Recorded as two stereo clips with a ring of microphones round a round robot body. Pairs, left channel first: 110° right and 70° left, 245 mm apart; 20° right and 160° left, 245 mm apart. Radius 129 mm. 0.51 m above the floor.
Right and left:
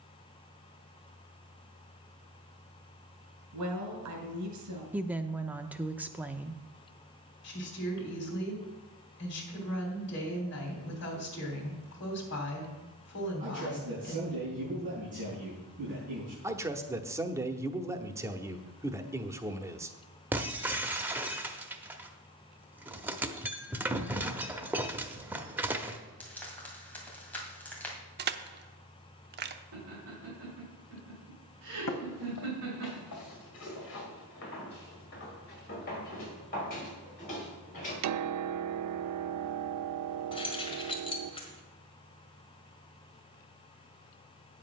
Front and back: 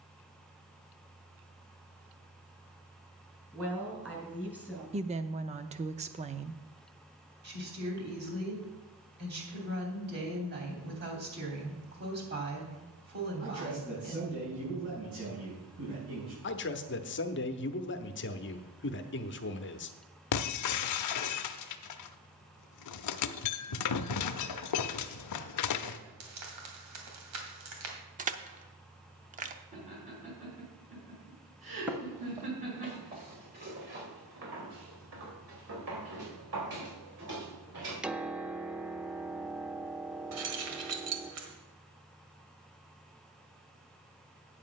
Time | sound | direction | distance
3.5 | a woman speaking | 75° left | 3 m
4.9 | a woman speaking | 145° left | 0.7 m
7.4 | a woman speaking | 155° right | 3 m
13.4 | a man speaking | 125° left | 6 m
16.4 | a man speaking | 10° right | 0.9 m
20.3 | breaking glass | 15° right | 0.6 m
26.2 | frying | 165° left | 2.5 m
28.2 | crushing | 105° left | 0.7 m
29.7 | laughter | 100° left | 4.5 m
31.9 | footsteps | 120° right | 2 m
38.0 | a piano | 70° left | 0.5 m
40.3 | keys jangling | straight behind | 1.6 m